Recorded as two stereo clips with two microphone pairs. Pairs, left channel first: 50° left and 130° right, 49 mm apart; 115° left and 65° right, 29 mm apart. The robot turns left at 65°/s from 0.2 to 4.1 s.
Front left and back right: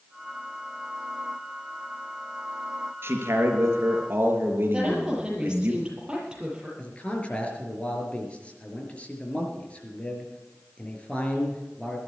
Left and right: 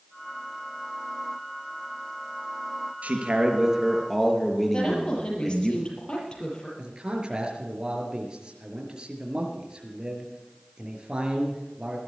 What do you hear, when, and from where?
3.0 s a man speaking: 95° right, 4.5 m; by 5.7 s 165° right, 4.5 m
4.7 s a woman speaking: 160° left, 7 m
6.8 s a man speaking: 10° right, 4.5 m